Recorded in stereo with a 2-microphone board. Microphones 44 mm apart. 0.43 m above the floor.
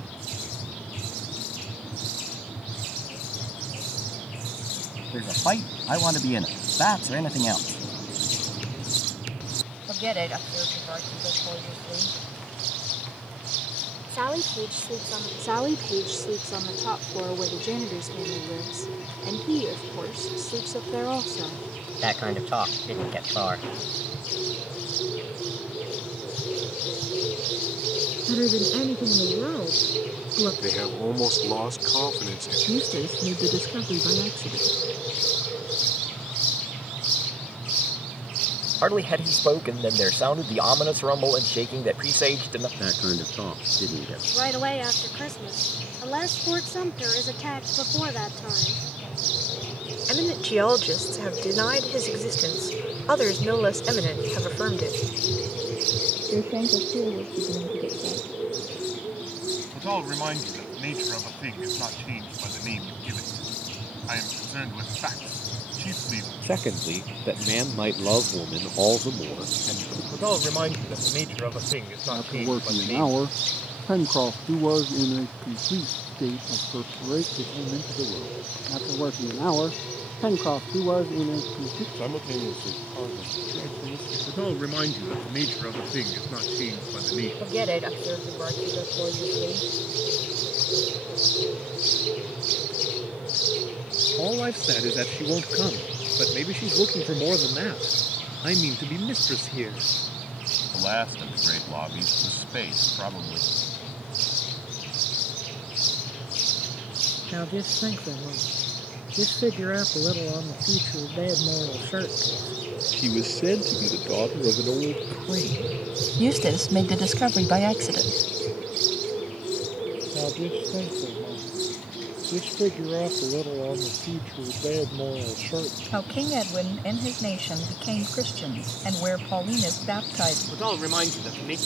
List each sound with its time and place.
5.1 s a man speaking: 65° left (ahead or behind); by 7.8 s 60° left (ahead or behind)
9.9 s a woman speaking: 25° right (ahead or behind)
14.1 s a woman speaking: 30° right (ahead or behind)
15.4 s a woman speaking: 10° right (ahead or behind)
22.0 s a man speaking: 25° right (ahead or behind)
28.3 s a woman speaking: 20° left (ahead or behind)
30.6 s a man speaking: centre (ahead or behind)
32.7 s a woman speaking: 75° right (ahead or behind)
38.8 s a man speaking: 45° right (ahead or behind)
42.8 s a man speaking: 30° right (ahead or behind)
44.3 s a woman speaking: 15° left (ahead or behind)
50.1 s a woman speaking: 5° left (ahead or behind)
56.3 s a woman speaking: 85° right
59.7 s a man speaking: 40° right (ahead or behind)
66.4 s a man speaking: 50° right (ahead or behind)
70.1 s a man speaking: 45° right (ahead or behind)
72.1 s a man speaking: 15° right (ahead or behind)
77.3 s a man speaking: 85° right
78.7 s a man speaking: 45° left (ahead or behind)
82.0 s a man speaking: 30° left (ahead or behind)
84.3 s a man speaking: 15° left (ahead or behind)
87.4 s a woman speaking: 40° right (ahead or behind)
94.2 s a man speaking: 20° right (ahead or behind)
100.7 s a man speaking: 50° right (ahead or behind)
107.3 s a man speaking: 70° right (ahead or behind)
112.9 s a man speaking: centre (ahead or behind)
116.2 s a woman speaking: 10° right (ahead or behind)
120.1 s a man speaking: 20° right (ahead or behind)
125.9 s a woman speaking: 10° left (ahead or behind)
130.5 s a man speaking: 10° right (ahead or behind)